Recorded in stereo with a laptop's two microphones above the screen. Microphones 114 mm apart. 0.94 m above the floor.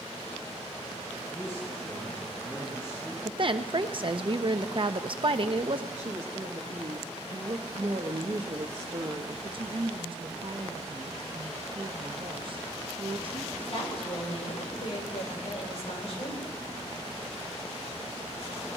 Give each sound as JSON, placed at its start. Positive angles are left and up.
{"t": 1.3, "sound": "a man speaking", "side_deg": 20, "distance_m": 6.5}
{"t": 3.2, "sound": "a woman speaking", "side_deg": -45, "distance_m": 0.7}
{"t": 6.0, "sound": "a woman speaking", "side_deg": -55, "distance_m": 1.3}
{"t": 9.4, "sound": "a woman speaking", "side_deg": -50, "distance_m": 1.0}
{"t": 13.6, "sound": "a woman speaking", "side_deg": 60, "distance_m": 4.0}